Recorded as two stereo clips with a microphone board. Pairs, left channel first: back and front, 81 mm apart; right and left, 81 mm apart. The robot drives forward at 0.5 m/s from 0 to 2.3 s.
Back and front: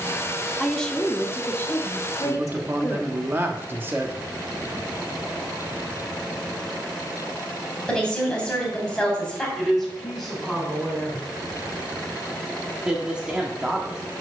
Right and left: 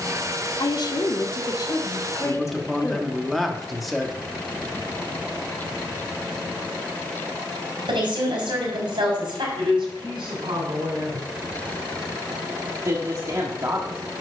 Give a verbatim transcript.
I assure you it's a good shape. He looked upon them and laughed and said, But they soon asserted themselves as fact. It is peace upon the land. Did this damn dog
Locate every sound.
0.6 s a woman speaking: 90° right, 1.0 m; by 3.2 s 135° right, 1.3 m
2.2 s a man speaking: straight ahead, 1.1 m
7.9 s a woman speaking: 100° left, 3.5 m
9.6 s a woman speaking: 90° left, 4 m
12.8 s a man speaking: 75° left, 1.1 m